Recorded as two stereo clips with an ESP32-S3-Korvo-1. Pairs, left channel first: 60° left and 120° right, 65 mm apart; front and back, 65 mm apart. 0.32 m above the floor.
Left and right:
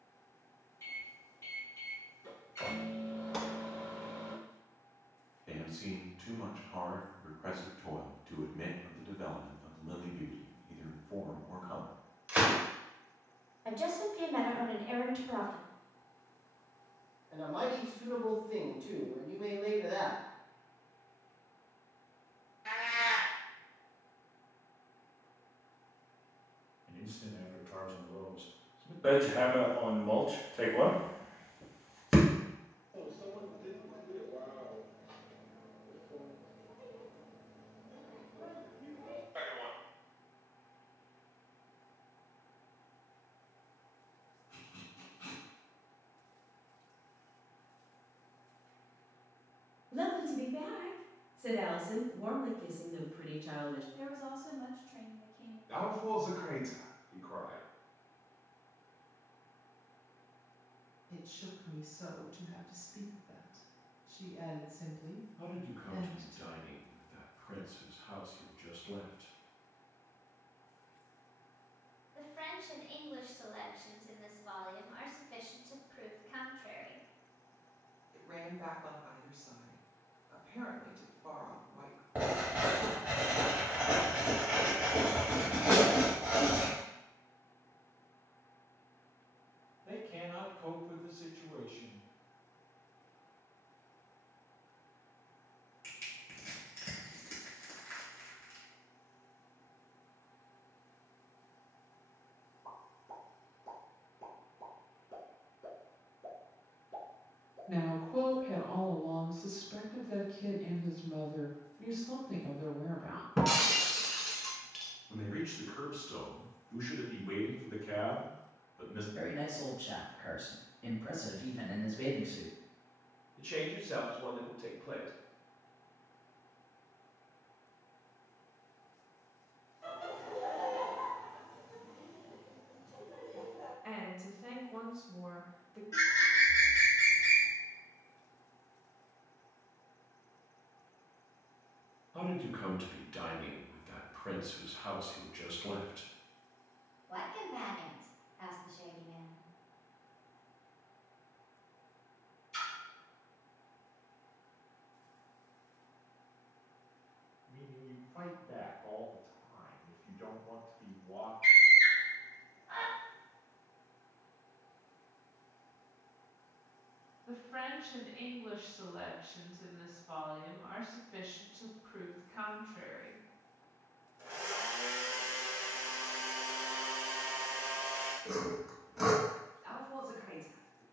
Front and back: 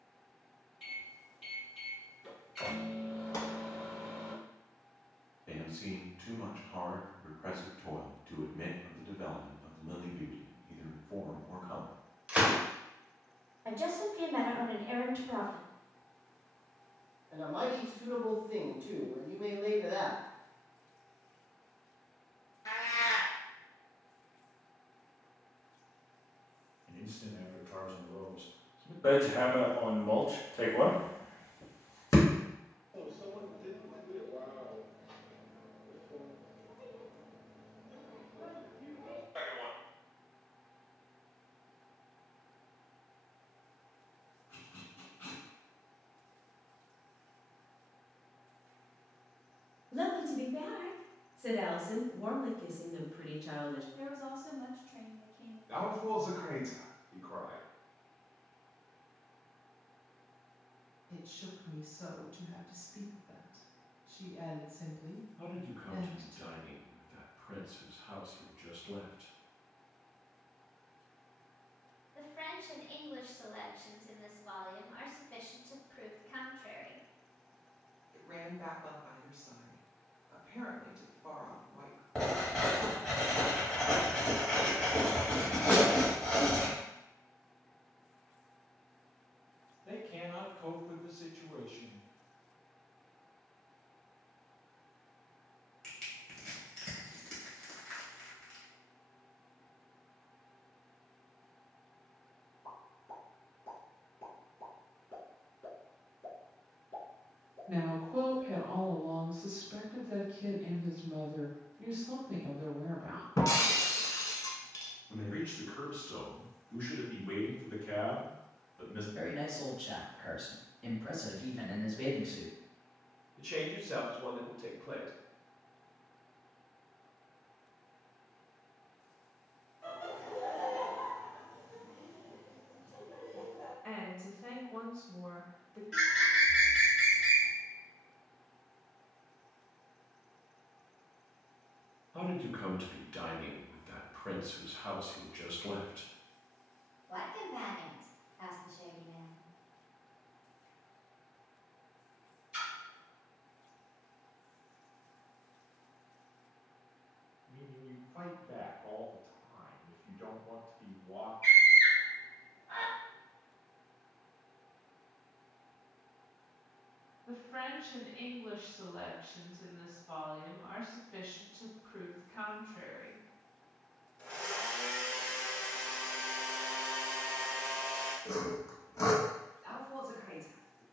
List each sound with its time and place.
0.8 s a microwave: 90° left, 1.7 m
3.3 s a gunshot: 30° right, 0.5 m
5.5 s a man speaking: 20° right, 1.2 m
12.3 s a gunshot: 140° right, 0.6 m
13.7 s a woman speaking: 175° right, 1.0 m
17.3 s a man speaking: 160° right, 0.9 m
22.6 s a cat meowing: 20° right, 0.6 m
26.9 s a man speaking: 35° left, 0.9 m
29.0 s hammering: 30° right, 1.0 m
32.9 s a microwave: 115° right, 0.6 m
39.4 s a man speaking: 95° right, 1.1 m
44.5 s a zipper: 55° left, 1.4 m
49.9 s a woman speaking: 95° right, 0.9 m
53.9 s a woman speaking: 30° left, 1.5 m
55.7 s a man speaking: 130° left, 0.8 m
61.1 s a woman speaking: 45° left, 1.8 m
65.4 s a man speaking: 110° left, 1.3 m
72.2 s a woman speaking: 30° left, 1.1 m
78.1 s a woman speaking: 125° right, 1.1 m
82.2 s writing: 75° right, 1.4 m
85.7 s a snare drum: 50° left, 2.0 m
89.8 s a man speaking: 100° right, 1.2 m
95.8 s crushing: 80° left, 1.1 m
102.6 s a pop: 50° left, 1.5 m
107.7 s a woman speaking: 125° left, 1.1 m
113.4 s breaking glass: 30° right, 0.5 m
115.1 s a man speaking: 60° left, 1.4 m
119.1 s a man speaking: 85° left, 1.8 m
123.4 s a man speaking: 85° left, 0.9 m
129.8 s laughter: 20° right, 1.2 m
133.8 s a woman speaking: 50° right, 0.9 m
135.9 s a bird: 85° left, 1.4 m
142.1 s a man speaking: 25° left, 0.8 m
147.1 s a woman speaking: 5° left, 1.2 m
152.5 s a splash: 130° left, 1.4 m
157.5 s a man speaking: 40° left, 1.4 m
161.4 s a scream: 25° right, 1.7 m
167.3 s a woman speaking: 60° right, 1.7 m
174.2 s a blender: 70° right, 0.7 m
178.2 s sawing: 35° right, 0.7 m
179.6 s a man speaking: 85° right, 1.2 m